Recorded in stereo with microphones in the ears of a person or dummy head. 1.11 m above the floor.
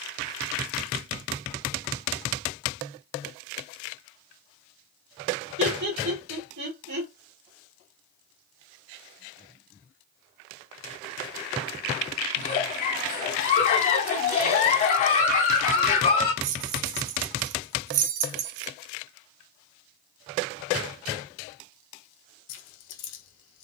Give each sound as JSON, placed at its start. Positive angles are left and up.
{"t": 5.6, "sound": "laughter", "side_deg": -70, "distance_m": 1.7}
{"t": 12.4, "sound": "a giggle", "side_deg": 45, "distance_m": 1.0}
{"t": 16.4, "sound": "keys jangling", "side_deg": -40, "distance_m": 0.7}
{"t": 22.5, "sound": "keys jangling", "side_deg": 80, "distance_m": 1.1}